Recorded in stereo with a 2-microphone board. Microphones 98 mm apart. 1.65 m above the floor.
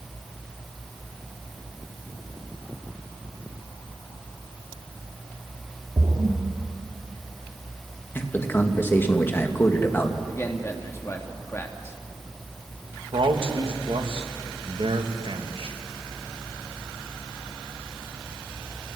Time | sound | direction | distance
6.0 | a splash | 45° right (ahead or behind) | 3 m
8.2 | a man speaking | 25° left (ahead or behind) | 2.5 m
10.3 | a man speaking | 25° left (ahead or behind) | 3 m
13.1 | a man speaking | 65° right (ahead or behind) | 3 m